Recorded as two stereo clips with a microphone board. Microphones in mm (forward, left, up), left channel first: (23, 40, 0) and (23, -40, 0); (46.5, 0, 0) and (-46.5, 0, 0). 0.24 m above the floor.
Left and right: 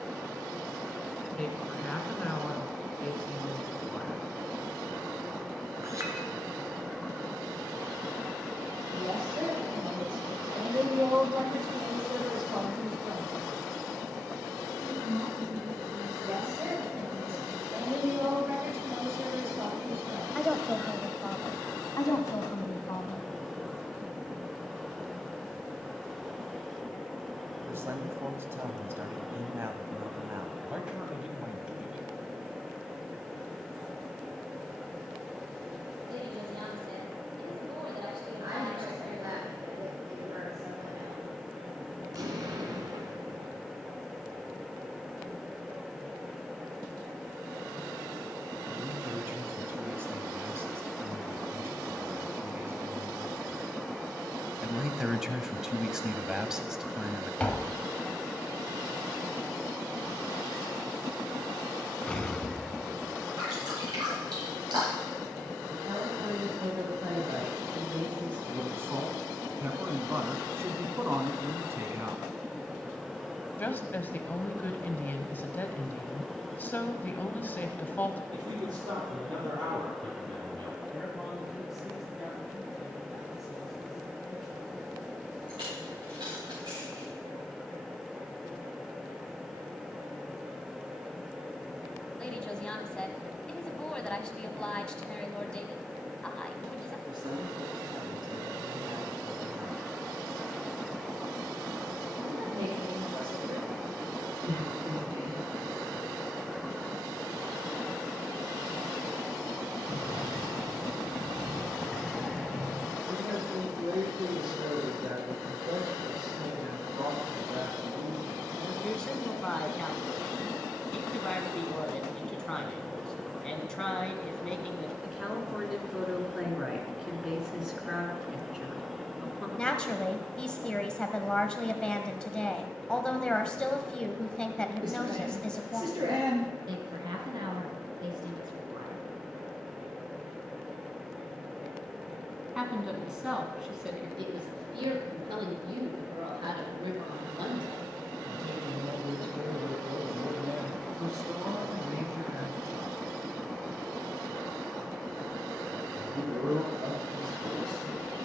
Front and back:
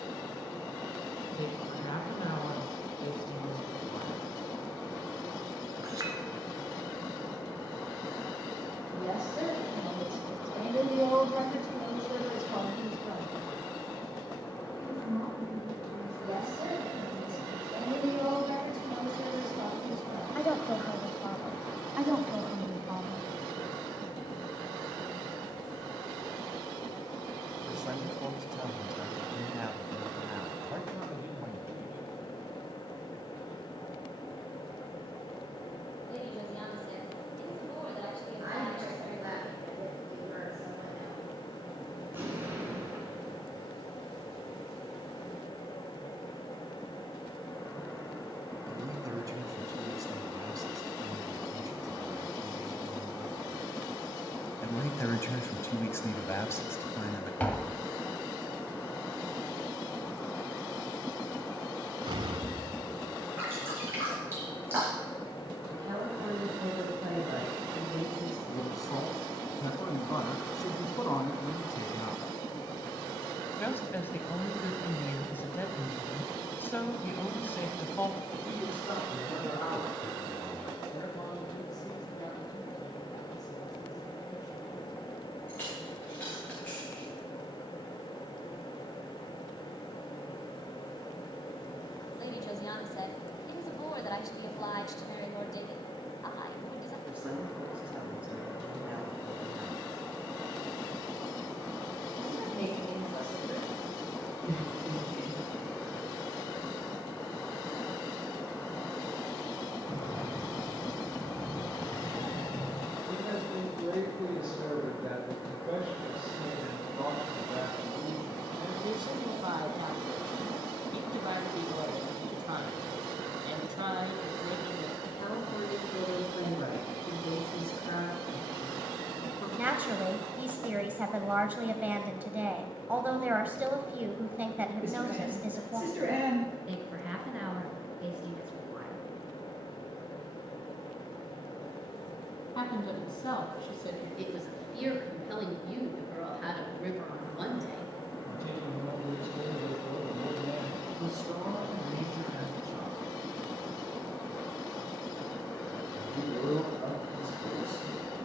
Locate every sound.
1.4 s a woman speaking: 10° left, 2.5 m
5.8 s a clink: 135° right, 2.5 m
8.9 s a woman speaking: 110° right, 7 m
14.8 s a woman speaking: 120° right, 6.5 m
16.2 s a woman speaking: 145° right, 5.5 m
20.4 s a woman speaking: 5° right, 1.0 m
22.0 s a woman speaking: 115° left, 1.7 m
27.7 s a man speaking: 105° right, 1.2 m
30.6 s a man speaking: 150° right, 1.7 m
36.1 s a woman speaking: 75° right, 7.5 m
38.4 s a woman speaking: 125° right, 3 m
42.1 s an explosion: 115° right, 2.5 m
48.7 s a man speaking: 145° right, 2 m
54.6 s a man speaking: 10° right, 1.1 m
57.4 s tapping: 45° left, 1.1 m
62.0 s an explosion: 170° left, 0.6 m
63.4 s dripping: 120° right, 5.5 m
65.7 s a woman speaking: 140° right, 7 m
68.5 s a man speaking: 35° right, 1.9 m
73.6 s a woman speaking: 45° left, 1.1 m
78.3 s a man speaking: 70° right, 7.5 m
80.9 s a man speaking: straight ahead, 1.6 m
85.5 s a dropped coin: 70° right, 6 m
92.2 s a woman speaking: 15° left, 1.6 m
97.1 s a man speaking: 105° right, 3.5 m
102.2 s a woman speaking: 80° right, 7 m
104.5 s laughter: 65° right, 5.5 m
109.9 s breathing: 5° right, 1.9 m
113.1 s a man speaking: 105° right, 8.5 m
118.8 s a man speaking: 170° left, 1.9 m
125.0 s a woman speaking: 10° right, 3 m
129.6 s a woman speaking: 150° left, 1.3 m
134.8 s a man speaking: 115° right, 5.5 m
136.7 s a woman speaking: 105° right, 3.5 m
142.6 s a woman speaking: 10° right, 3 m
144.2 s a woman speaking: 90° right, 4 m
148.3 s a man speaking: 60° right, 7 m
151.0 s a man speaking: 135° right, 3.5 m
155.9 s a man speaking: 75° right, 7 m